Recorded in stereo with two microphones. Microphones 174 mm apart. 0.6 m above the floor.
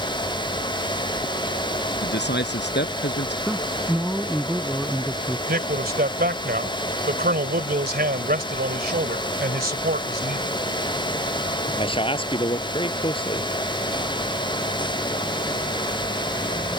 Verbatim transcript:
The decisive step has been taken. Small eagle or eagle poop. Nick would have stepped back now, but Colonel Woodville's hand rested on his shoulder, and his support was needed. I shall ask you to look very closely.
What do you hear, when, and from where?
2.0 s a man speaking: 85° left
3.5 s a man speaking: centre (ahead or behind)
5.5 s a man speaking: 65° right (ahead or behind)
11.8 s a man speaking: 30° left (ahead or behind)